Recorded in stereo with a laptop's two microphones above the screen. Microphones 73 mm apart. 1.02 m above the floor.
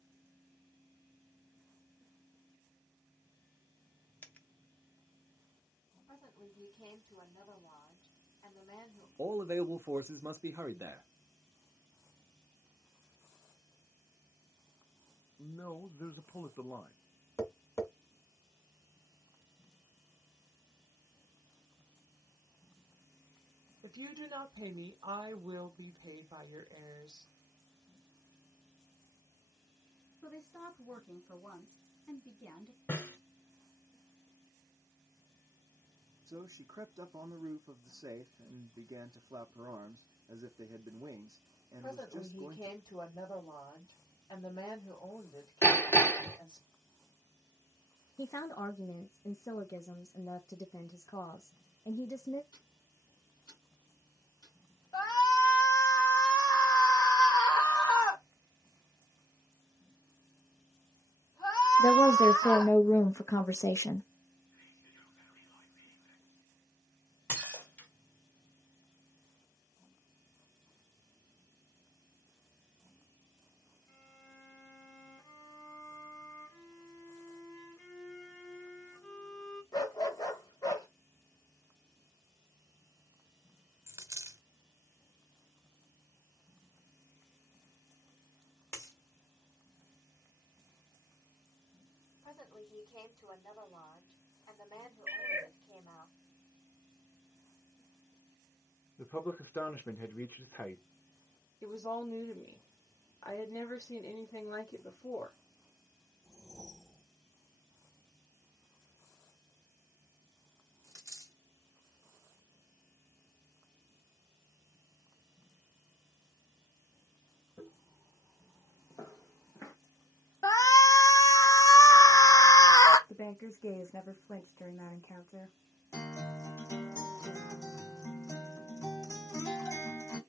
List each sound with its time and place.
4.2 s a dropped coin: 25° left (ahead or behind), 0.6 m
6.1 s a woman speaking: 75° left (ahead or behind), 3 m
9.2 s a man speaking: 35° right (ahead or behind), 0.6 m
15.4 s a man speaking: 25° left (ahead or behind), 0.6 m
17.4 s tapping: 40° left (ahead or behind), 1.9 m
23.8 s a woman speaking: 80° right, 0.8 m
30.2 s a woman speaking: 20° left (ahead or behind), 1.6 m
32.9 s a snare drum: 30° left (ahead or behind), 2.5 m
36.3 s a man speaking: 55° right (ahead or behind), 0.5 m
41.8 s a woman speaking: 75° left (ahead or behind), 2.5 m
45.6 s hammering: 30° left (ahead or behind), 2 m
48.2 s a woman speaking: 50° left (ahead or behind), 0.6 m
52.5 s ticking: 75° left (ahead or behind), 2.5 m
54.9 s a shout: 75° left (ahead or behind), 2.5 m
61.8 s a woman speaking: 45° left (ahead or behind), 0.9 m
64.5 s whispering: 35° left (ahead or behind), 1.4 m
67.3 s dishes clattering: 25° left (ahead or behind), 1.1 m
73.9 s a violin: 40° left (ahead or behind), 1.6 m
79.7 s a dog barking: 65° left (ahead or behind), 1.3 m
83.9 s a dropped coin: 40° right (ahead or behind), 1.0 m
88.7 s a dropped coin: 35° left (ahead or behind), 1.6 m
92.2 s a woman speaking: 85° left, 2.5 m
95.1 s a cat meowing: 30° right (ahead or behind), 0.6 m
99.0 s a man speaking: 30° left (ahead or behind), 1.1 m
101.6 s a woman speaking: 55° left (ahead or behind), 2.0 m
106.2 s a whoosh: centre (ahead or behind), 0.6 m
110.8 s a dropped coin: 50° left (ahead or behind), 1.8 m
117.6 s footsteps: 30° left (ahead or behind), 2 m; by 119.7 s 50° left (ahead or behind), 1.9 m
120.4 s a shout: 50° left (ahead or behind), 0.6 m
123.1 s a woman speaking: 40° left (ahead or behind), 0.9 m
125.9 s a guitar: 45° left (ahead or behind), 2.5 m